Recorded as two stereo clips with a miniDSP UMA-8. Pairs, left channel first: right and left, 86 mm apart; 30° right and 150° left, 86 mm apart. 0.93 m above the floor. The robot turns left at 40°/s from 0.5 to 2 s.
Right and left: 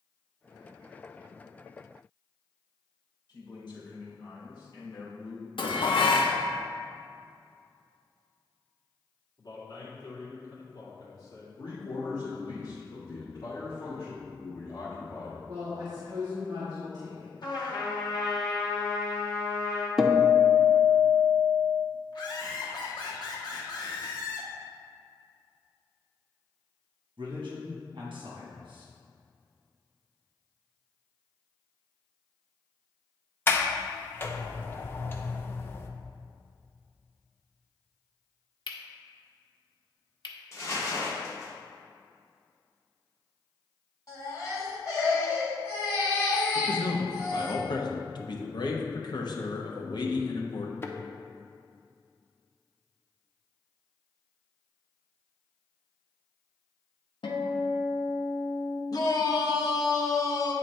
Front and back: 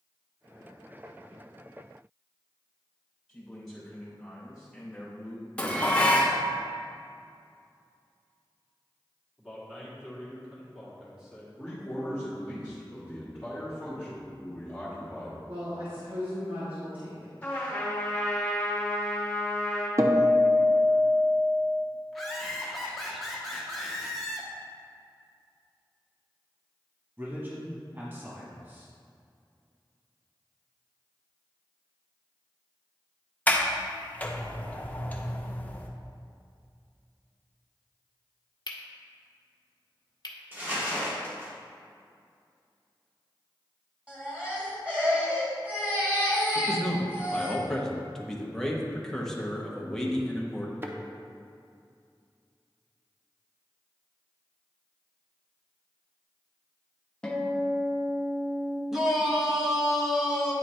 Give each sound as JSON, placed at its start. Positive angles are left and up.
{"t": 3.3, "sound": "a man speaking", "azimuth_deg": -120, "distance_m": 2.5}
{"t": 5.6, "sound": "dishes clattering", "azimuth_deg": -105, "distance_m": 0.8}
{"t": 9.4, "sound": "a man speaking", "azimuth_deg": -130, "distance_m": 1.9}
{"t": 11.6, "sound": "a man speaking", "azimuth_deg": -125, "distance_m": 2.0}
{"t": 15.5, "sound": "a woman speaking", "azimuth_deg": 140, "distance_m": 1.5}
{"t": 17.4, "sound": "a trumpet", "azimuth_deg": -100, "distance_m": 1.5}
{"t": 20.0, "sound": "a guitar", "azimuth_deg": 175, "distance_m": 0.5}
{"t": 22.1, "sound": "laughter", "azimuth_deg": -120, "distance_m": 1.5}
{"t": 27.2, "sound": "a man speaking", "azimuth_deg": 100, "distance_m": 1.3}
{"t": 33.5, "sound": "a sliding door", "azimuth_deg": -75, "distance_m": 0.6}
{"t": 38.7, "sound": "cutlery clinking", "azimuth_deg": -65, "distance_m": 0.7}
{"t": 40.5, "sound": "crumpling", "azimuth_deg": -140, "distance_m": 1.5}
{"t": 44.1, "sound": "a baby crying", "azimuth_deg": -140, "distance_m": 2.5}
{"t": 46.5, "sound": "a man speaking", "azimuth_deg": -115, "distance_m": 0.9}
{"t": 50.8, "sound": "a thud", "azimuth_deg": -150, "distance_m": 0.6}
{"t": 57.2, "sound": "a guitar", "azimuth_deg": -110, "distance_m": 0.9}
{"t": 58.9, "sound": "a shout", "azimuth_deg": -125, "distance_m": 1.1}